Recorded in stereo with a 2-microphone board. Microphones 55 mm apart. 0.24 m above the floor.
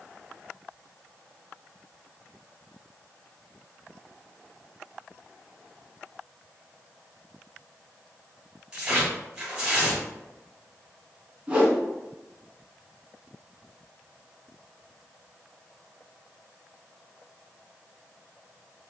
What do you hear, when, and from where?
8.7 s tearing paper: 20° right (ahead or behind), 1.5 m
11.5 s a whoosh: 20° right (ahead or behind), 0.7 m